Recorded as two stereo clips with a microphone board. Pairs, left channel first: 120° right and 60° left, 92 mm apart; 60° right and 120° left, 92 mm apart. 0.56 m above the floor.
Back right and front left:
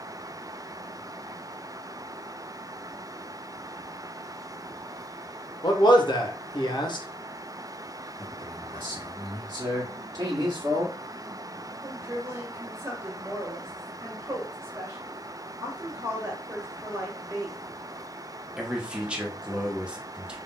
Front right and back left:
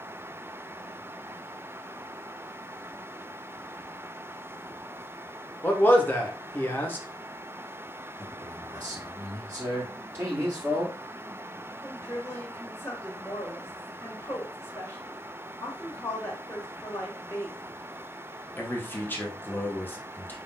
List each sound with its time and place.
5.6 s a man speaking: 120° right, 1.0 m
8.2 s a man speaking: 60° left, 1.4 m
11.8 s a woman speaking: straight ahead, 1.8 m
18.6 s a man speaking: 10° right, 0.9 m